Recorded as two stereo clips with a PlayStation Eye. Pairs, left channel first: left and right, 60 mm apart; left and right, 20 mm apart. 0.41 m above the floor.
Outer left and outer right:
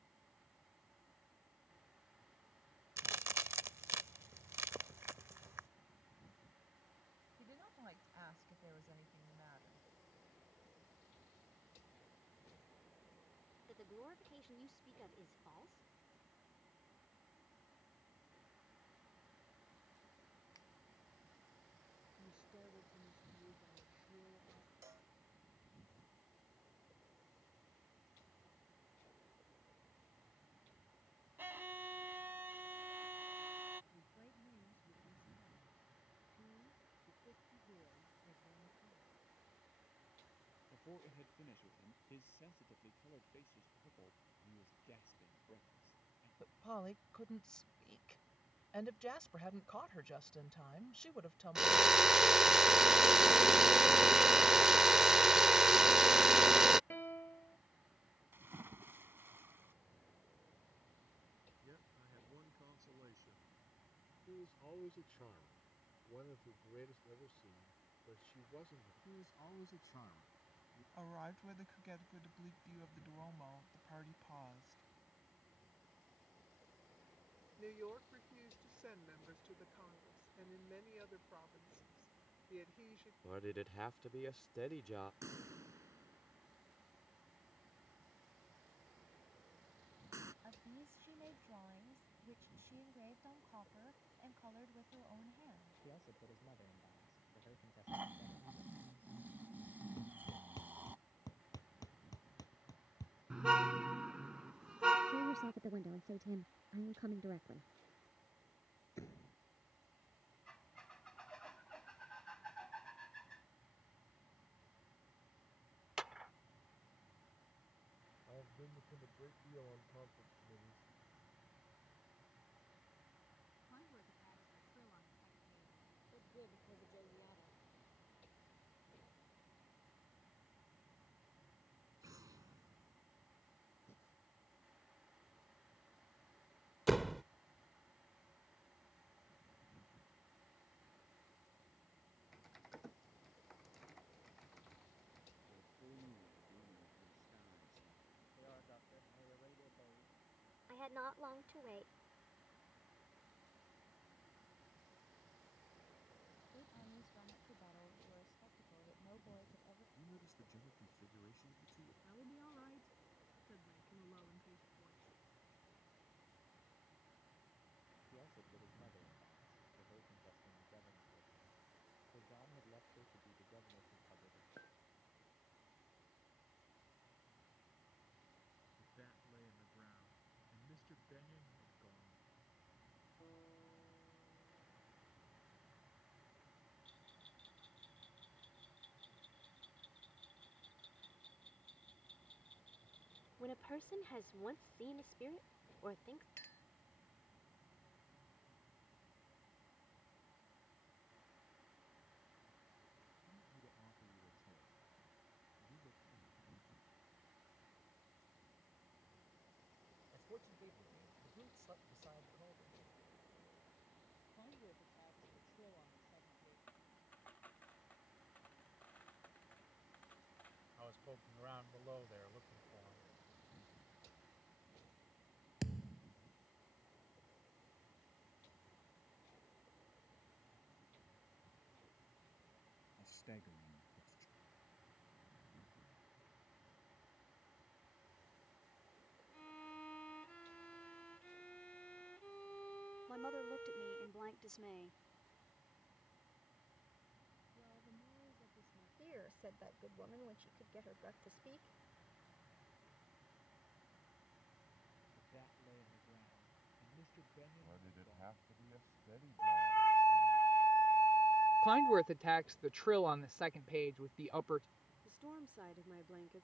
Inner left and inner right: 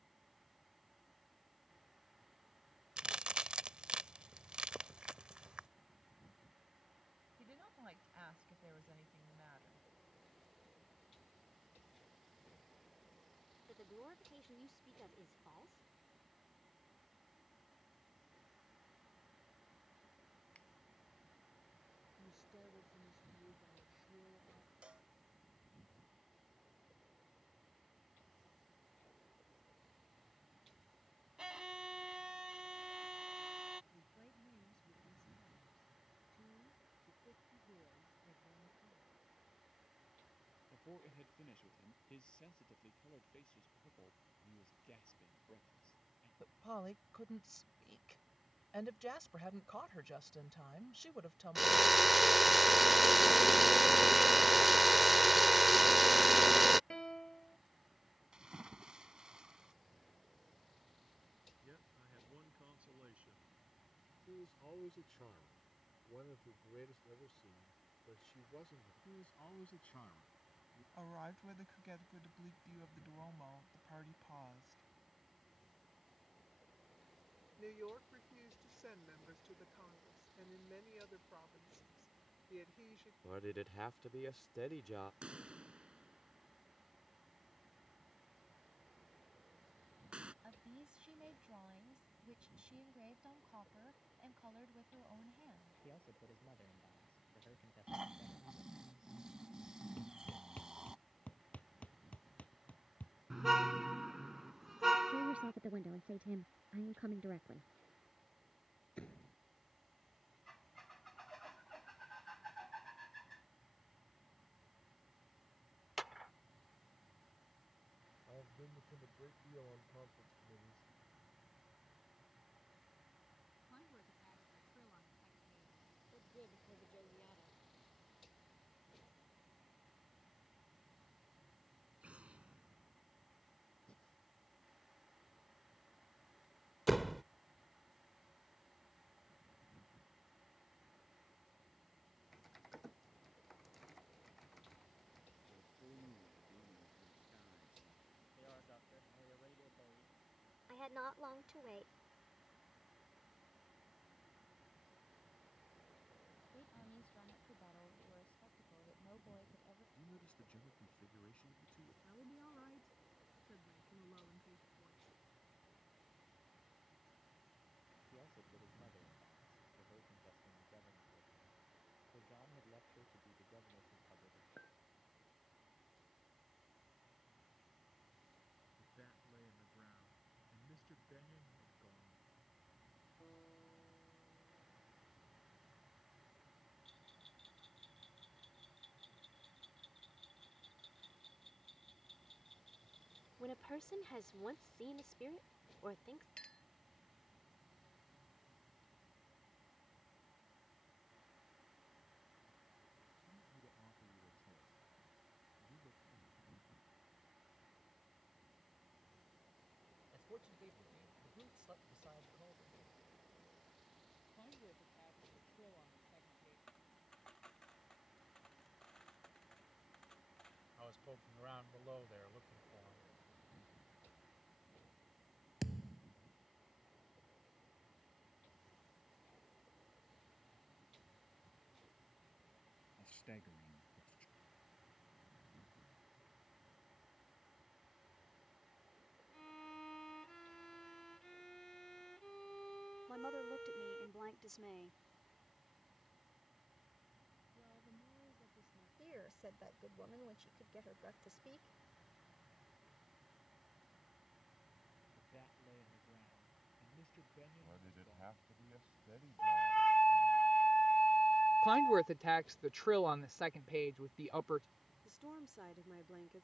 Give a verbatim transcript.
He did not like ask if there was anything the matter. That the glorification you speak of is false? You startled from his view by a shrill outcry. We fight names with these hands. Two to fifty boys at one time. Before it had finished with him, his sensitively colored face was purple, and he was gasping, breathless. But Polly couldn't speak. And if Jasper hadn't caught her just in time, she would have tumbled. Yet I had one consolation. He was always a charmer, one of the greatest ever seen, but she wasn't. He was always a charmer. Arrived where they could get a good oblique view of the Duomo, the party paused. New York refused to send members to the Congress, and in many other provinces, the adhesion... Or did it have to be a steady job? Of these she made drawings, which she engraved on copper and colored with her own hand. He also put his mother in bonds, for her confessing to seven evils. Throw yourself at the window and say to him, I am coming directly. I have been with him a great deal on conference committees. Farnsworth added a frill on the tight page. What good was a Giuliotto? They are, Doctor. Are you ready to bathe? I had not long to wait. Eight armies drawn up for battle were a spectacle that no boys had ever... You noticed the general configuration of the two? That will be all right, said Blake in a low, impatient voice. He also put his mother in bonds, for her confessing the government wishes. For John had left her to be the governess's public affairs. The bat lay on the ground, and Mister Benyon had gone. When a person has once seen a spirit, or thinks... I want me to offer you a toast. You look funny. As fortune favored me, the brute slept beside the cauldron. Farnsworth added a frill on the tight page. I was poking around below there looking for him. A staggering question. My mother looked at me in blank dismay. Well, the morals of this matter... Here, said that good woman when she could get her breath to speak. The bat lay on the ground, and Mister Benyon... Or did it have to be a steady job? Klindworth attacks the trill on the second page with the upper... The storm side of my blankets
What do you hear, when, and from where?
3.0 s a crack: 45° right (ahead or behind)
7.4 s a woman speaking: 65° right (ahead or behind)
13.7 s a woman speaking: centre (ahead or behind)
20.6 s a finger snap: 80° left
22.2 s a man speaking: 15° right (ahead or behind)
24.8 s a cowbell: 60° right (ahead or behind)
31.4 s a violin: 35° right (ahead or behind)
33.9 s a woman speaking: 30° left (ahead or behind)
40.7 s a man speaking: 40° left (ahead or behind)
46.4 s a woman speaking: 10° left (ahead or behind)
51.5 s a drill: 10° right (ahead or behind)
56.9 s a piano: 40° left (ahead or behind)
58.3 s a splash: 35° right (ahead or behind)
61.6 s a man speaking: 70° right (ahead or behind)
64.3 s a man speaking: 20° left (ahead or behind)
69.0 s a man speaking: 75° left (ahead or behind)
70.9 s a woman speaking: centre (ahead or behind)
77.6 s a woman speaking: 20° right (ahead or behind)
83.2 s a man speaking: 10° left (ahead or behind)
85.2 s a pop: 55° right (ahead or behind)
90.4 s a woman speaking: 45° right (ahead or behind)
95.8 s a man speaking: 80° left
97.9 s snoring: 30° right (ahead or behind)
100.0 s hammering: 85° left
103.3 s a car horn: 15° right (ahead or behind)
105.1 s a woman speaking: 75° right (ahead or behind)
109.0 s a door slam: 55° left (ahead or behind)
110.5 s a squeak: 10° left (ahead or behind)
116.0 s a clap: 10° right (ahead or behind)
118.3 s a man speaking: 40° left (ahead or behind)
123.7 s a woman speaking: 50° left (ahead or behind)
126.1 s a woman speaking: 65° left (ahead or behind)
132.0 s an explosion: 80° right
133.9 s breathing: 45° left (ahead or behind)
136.9 s a door slam: centre (ahead or behind)
142.3 s typing on a keyboard: 5° left (ahead or behind)
145.5 s a man speaking: 75° right (ahead or behind)
148.4 s a man speaking: 85° left
150.7 s a woman speaking: 25° right (ahead or behind)
156.5 s a woman speaking: 85° left
159.9 s a man speaking: 65° left (ahead or behind)
162.0 s a woman speaking: 15° left (ahead or behind)
168.1 s a man speaking: 50° left (ahead or behind)
174.6 s a clink: 50° left (ahead or behind)
178.8 s a man speaking: centre (ahead or behind)
183.2 s a guitar: 75° left (ahead or behind)
186.8 s a bell: 20° left (ahead or behind)
193.4 s a woman speaking: 25° left (ahead or behind)
196.4 s a clink: 45° left (ahead or behind)
203.2 s a man speaking: 70° left (ahead or behind)
210.1 s a man speaking: 55° right (ahead or behind)
214.3 s a woman speaking: 75° left (ahead or behind)
216.7 s a dropped coin: 25° left (ahead or behind)
220.8 s a man speaking: 35° right (ahead or behind)
225.6 s a thud: 5° right (ahead or behind)
231.4 s a camera shutter: 75° left (ahead or behind)
233.0 s a man speaking: 65° left (ahead or behind)
239.3 s a violin: 20° left (ahead or behind)
243.1 s a woman speaking: 10° left (ahead or behind)
247.6 s a woman speaking: 40° right (ahead or behind)
249.0 s a woman speaking: 25° right (ahead or behind)
255.2 s a man speaking: 45° left (ahead or behind)
257.6 s a man speaking: 55° right (ahead or behind)
259.4 s a flute: 50° left (ahead or behind)
261.6 s a woman speaking: 15° right (ahead or behind)
265.1 s a woman speaking: 25° right (ahead or behind)